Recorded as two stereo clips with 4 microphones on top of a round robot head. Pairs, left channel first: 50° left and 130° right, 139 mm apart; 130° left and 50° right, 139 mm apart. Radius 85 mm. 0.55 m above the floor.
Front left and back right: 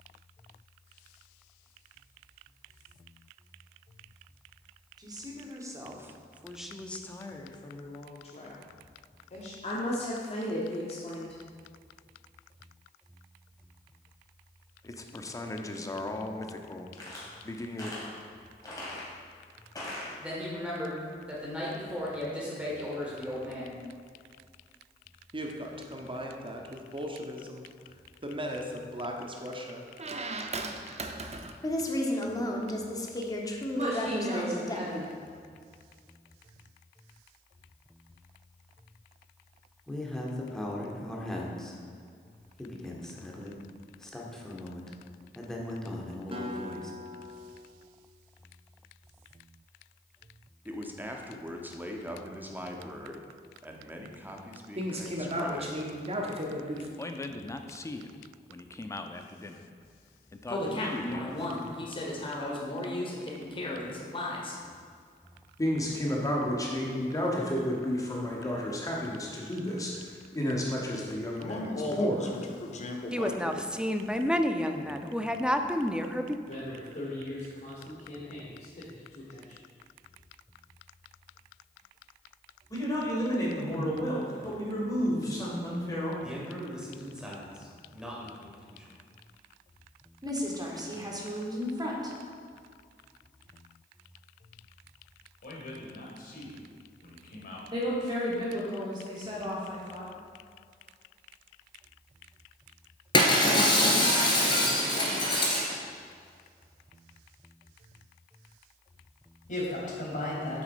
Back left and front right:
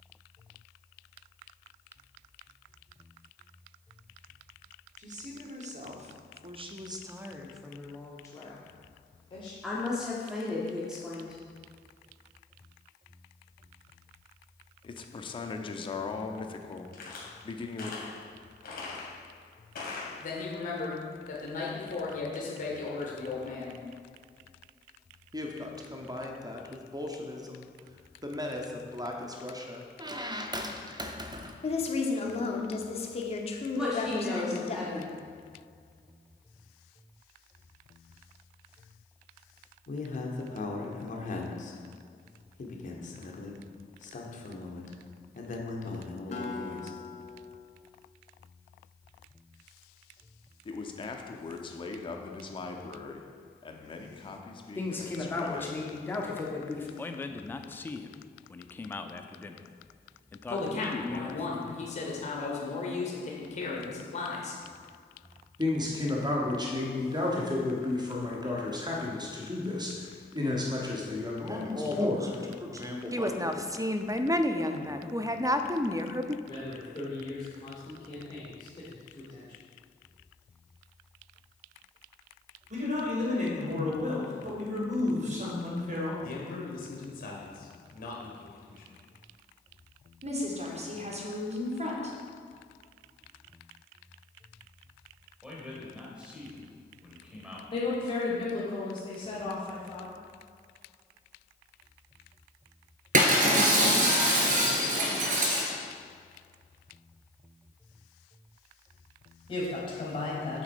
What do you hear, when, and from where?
5.0 s a woman speaking: 75° right, 1.8 m; by 9.5 s 85° left, 1.9 m
9.6 s a woman speaking: 35° left, 1.3 m
14.8 s a man speaking: 105° left, 0.9 m
16.9 s a crack: 115° left, 2.5 m
20.2 s a man speaking: 145° left, 1.9 m
25.3 s a woman speaking: 100° right, 1.0 m
30.0 s a squeak: 105° right, 0.7 m
31.6 s a woman speaking: 105° left, 1.3 m
33.8 s a woman speaking: 130° right, 1.7 m
39.9 s a man speaking: 135° left, 1.5 m
46.3 s a guitar: 175° left, 1.3 m
50.6 s a man speaking: 160° left, 1.1 m
54.8 s a man speaking: 155° right, 1.1 m
57.0 s a man speaking: 80° left, 0.7 m
60.5 s a man speaking: 100° left, 2.0 m
65.6 s a man speaking: 5° right, 1.2 m
71.4 s a man speaking: 15° left, 1.3 m
73.1 s a woman speaking: 60° right, 0.6 m
76.5 s a man speaking: 75° left, 2 m
82.7 s a man speaking: 15° right, 3 m
86.2 s a man speaking: 145° left, 2.5 m
90.2 s a woman speaking: 75° right, 1.9 m
95.4 s a man speaking: 35° left, 3 m
97.7 s a woman speaking: 175° left, 1.9 m
103.1 s breaking glass: 10° right, 1.8 m
109.5 s a woman speaking: 75° left, 3.5 m